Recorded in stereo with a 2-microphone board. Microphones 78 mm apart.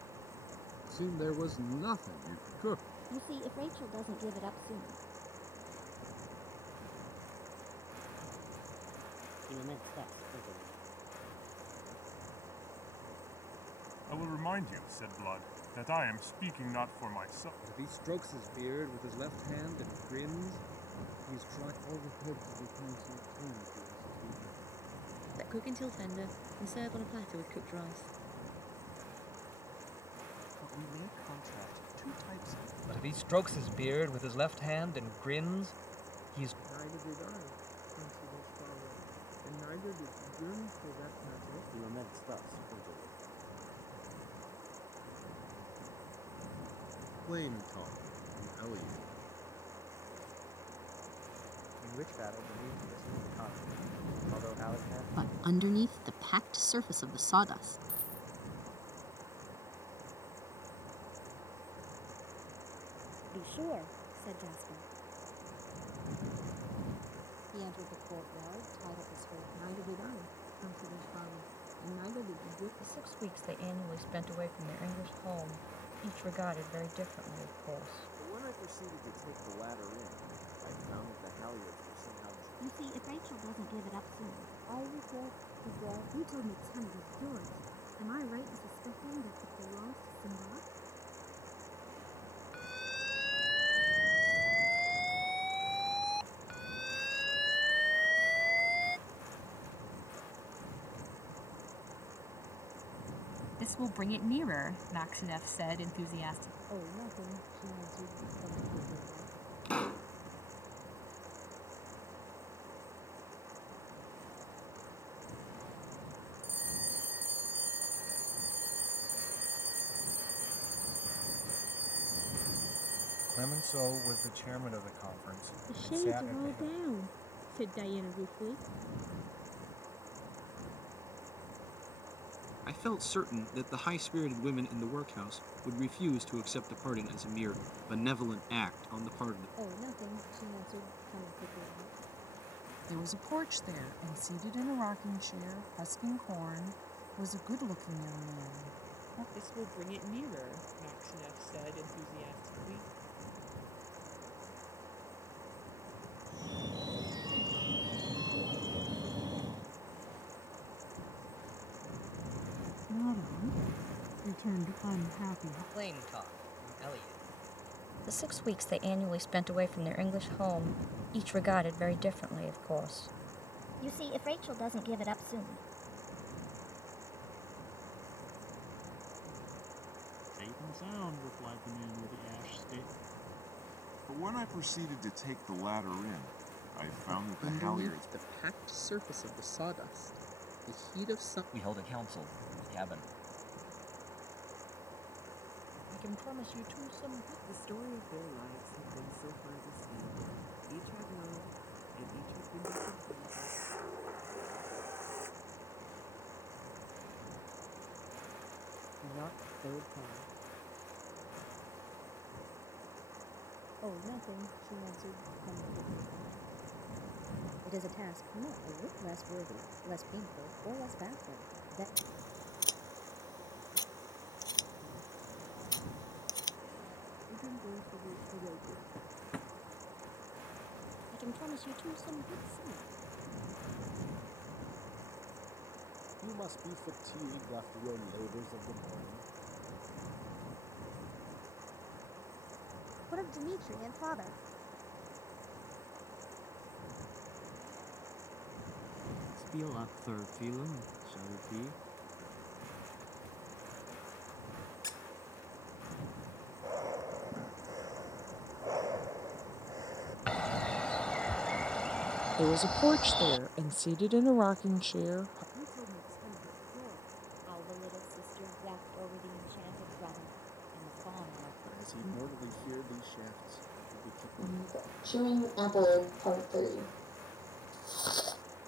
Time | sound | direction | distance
0.8 | a man speaking | 55° left (ahead or behind) | ?
3.1 | a woman speaking | 20° right (ahead or behind) | ?
9.5 | a man speaking | 20° left (ahead or behind) | ?
14.1 | a man speaking | 35° left (ahead or behind) | ?
17.6 | a man speaking | 45° right (ahead or behind) | ?
21.8 | a man speaking | 60° left (ahead or behind) | ?
25.4 | a woman speaking | 10° left (ahead or behind) | ?
30.6 | a man speaking | 45° left (ahead or behind) | ?
32.9 | a man speaking | 15° left (ahead or behind) | ?
36.6 | a woman speaking | 45° left (ahead or behind) | ?
41.7 | a man speaking | 85° right | ?
47.3 | a man speaking | 50° left (ahead or behind) | ?
51.8 | a man speaking | 10° right (ahead or behind) | ?
55.2 | a woman speaking | 60° right (ahead or behind) | ?
57.9 | a dropped coin | 80° right | ?
63.3 | a woman speaking | 25° right (ahead or behind) | ?
67.5 | a woman speaking | 60° right (ahead or behind) | ?
69.5 | a woman speaking | 65° right (ahead or behind) | ?
72.8 | a woman speaking | 20° right (ahead or behind) | ?
78.2 | a man speaking | 55° right (ahead or behind) | ?
82.6 | a woman speaking | 15° left (ahead or behind) | ?
84.7 | a woman speaking | 45° right (ahead or behind) | ?
86.1 | a woman speaking | 50° right (ahead or behind) | ?
92.5 | an alarm | 5° left (ahead or behind) | ?
103.6 | a woman speaking | 25° left (ahead or behind) | ?
106.7 | a woman speaking | 75° right (ahead or behind) | ?
109.7 | a pop | 15° left (ahead or behind) | ?
116.4 | a bell | 30° right (ahead or behind) | ?
123.3 | a man speaking | 30° left (ahead or behind) | ?
125.7 | a woman speaking | 10° left (ahead or behind) | ?
132.7 | a man speaking | 5° left (ahead or behind) | ?
139.6 | a woman speaking | 75° right (ahead or behind) | ?
142.9 | a woman speaking | 50° right (ahead or behind) | ?
149.3 | a woman speaking | 10° right (ahead or behind) | ?
156.3 | a phone ringing | 60° right (ahead or behind) | ?
162.9 | a woman speaking | 35° left (ahead or behind) | ?
165.7 | a man speaking | 5° left (ahead or behind) | ?
168.1 | a woman speaking | centre (ahead or behind) | ?
173.8 | a woman speaking | 20° left (ahead or behind) | ?
180.3 | a man speaking | 10° left (ahead or behind) | ?
184.1 | a man speaking | 45° right (ahead or behind) | ?
187.1 | a woman speaking | 50° right (ahead or behind) | ?
191.5 | a man speaking | 10° left (ahead or behind) | ?
195.9 | a woman speaking | 20° right (ahead or behind) | ?
197.5 | a woman speaking | 30° left (ahead or behind) | ?
202.6 | a camera shutter | 30° right (ahead or behind) | ?
209.0 | a man speaking | 25° left (ahead or behind) | ?
213.8 | a woman speaking | 50° right (ahead or behind) | ?
217.7 | a woman speaking | 45° right (ahead or behind) | ?
222.0 | scissors | 60° left (ahead or behind) | ?
227.3 | a woman speaking | 35° right (ahead or behind) | ?
228.9 | a drawer | 15° left (ahead or behind) | ?
231.1 | a woman speaking | 5° left (ahead or behind) | ?
236.2 | a man speaking | 45° right (ahead or behind) | ?
243.1 | a woman speaking | 5° right (ahead or behind) | ?
249.4 | a man speaking | 5° left (ahead or behind) | ?
254.8 | a squeak | 50° left (ahead or behind) | ?
256.6 | breathing | 50° right (ahead or behind) | ?
260.3 | a bird | 15° left (ahead or behind) | ?
262.4 | a woman speaking | centre (ahead or behind) | ?
265.5 | a woman speaking | 45° right (ahead or behind) | ?
267.5 | a woman speaking | 30° right (ahead or behind) | ?
271.6 | a man speaking | 70° left (ahead or behind) | ?
274.4 | chewing | 70° left (ahead or behind) | ?